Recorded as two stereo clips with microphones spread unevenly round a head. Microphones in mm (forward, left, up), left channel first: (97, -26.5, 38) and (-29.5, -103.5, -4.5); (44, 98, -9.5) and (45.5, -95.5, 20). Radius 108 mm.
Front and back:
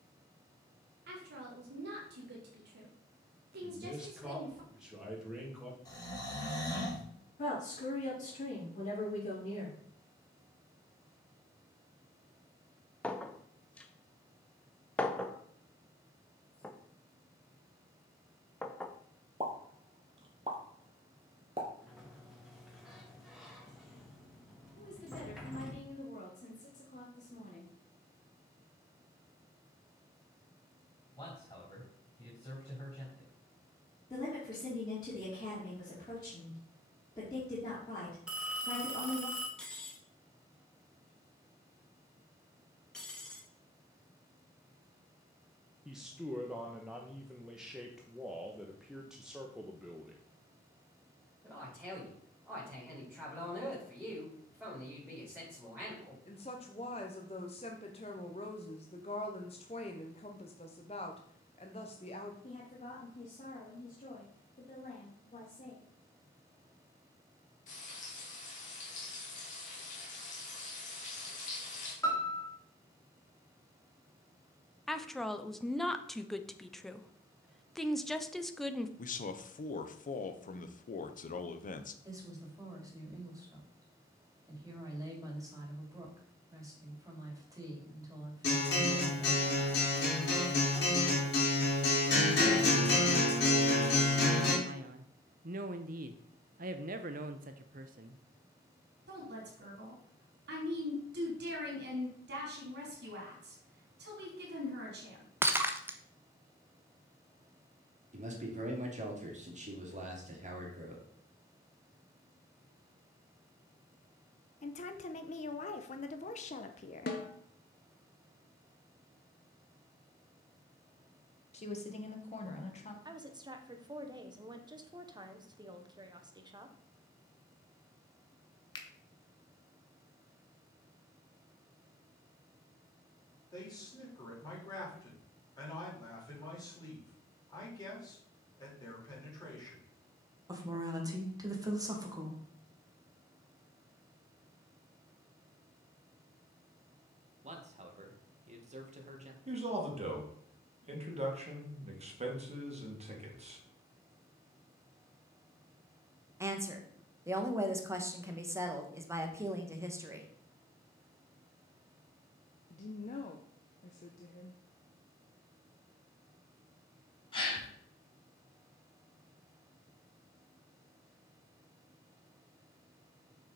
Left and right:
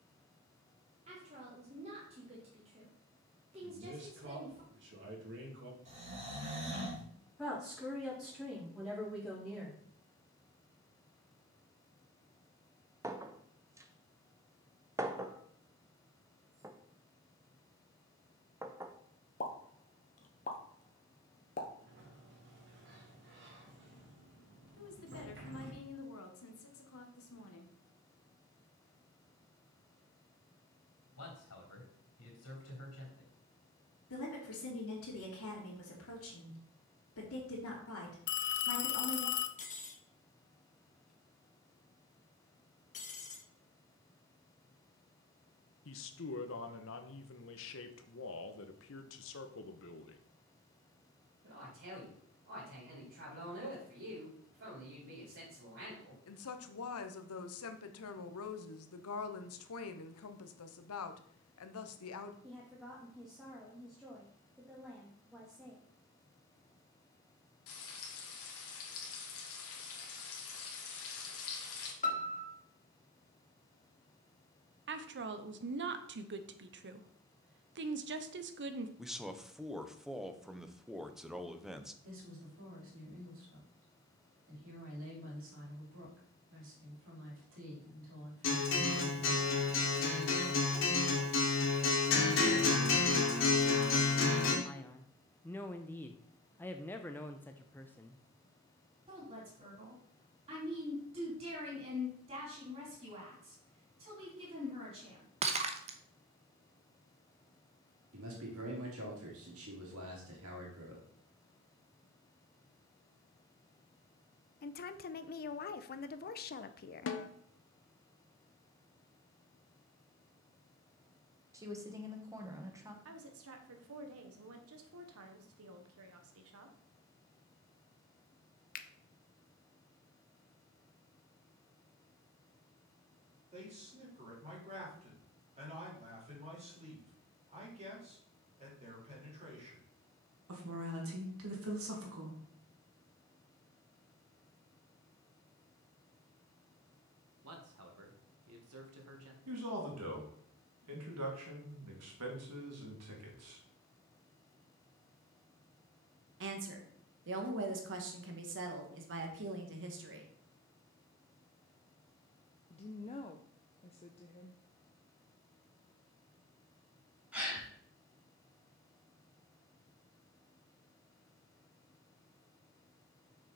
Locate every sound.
1.1 s a woman speaking: 155° right, 1.6 m
3.6 s a man speaking: 65° right, 3 m
5.8 s snoring: 35° right, 4 m
7.4 s a woman speaking: straight ahead, 4 m
13.0 s a clink: 30° right, 0.8 m
19.4 s a pop: 145° left, 1.0 m
21.8 s a sliding door: 60° right, 2.5 m
24.8 s a woman speaking: 90° left, 1.5 m
31.2 s a man speaking: 100° left, 3.5 m
34.1 s a woman speaking: 105° left, 3 m
38.3 s a phone ringing: 110° left, 0.6 m
39.6 s cutlery clinking: 75° left, 0.9 m
45.9 s a man speaking: 115° left, 0.9 m
51.4 s a man speaking: 65° right, 4 m
56.3 s a woman speaking: 95° left, 0.9 m
62.4 s a woman speaking: 5° right, 2.0 m
67.7 s frying: 85° left, 1.9 m
72.0 s a piano: 60° left, 1.2 m
74.9 s a woman speaking: 60° right, 0.9 m
79.0 s a man speaking: straight ahead, 0.9 m
82.0 s a woman speaking: 80° right, 3.5 m
88.4 s a guitar: 75° left, 2.5 m
94.7 s a man speaking: 175° left, 0.6 m
99.1 s a woman speaking: 155° right, 3.5 m
105.4 s breaking glass: 60° right, 0.9 m
108.1 s a man speaking: 105° right, 2.5 m
114.6 s a woman speaking: 50° left, 0.7 m
117.1 s a snare drum: 70° left, 0.8 m
121.5 s a woman speaking: 15° right, 1.8 m
123.0 s a woman speaking: 85° right, 1.3 m
128.8 s a finger snap: 55° left, 0.7 m
133.5 s a man speaking: 35° right, 4 m
140.5 s a woman speaking: 85° right, 2.5 m
147.4 s a man speaking: 105° right, 1.8 m
149.5 s a man speaking: 105° right, 2.5 m
156.4 s a woman speaking: 75° right, 1.5 m
162.7 s a woman speaking: 30° left, 0.7 m
167.3 s a gasp: 10° right, 3 m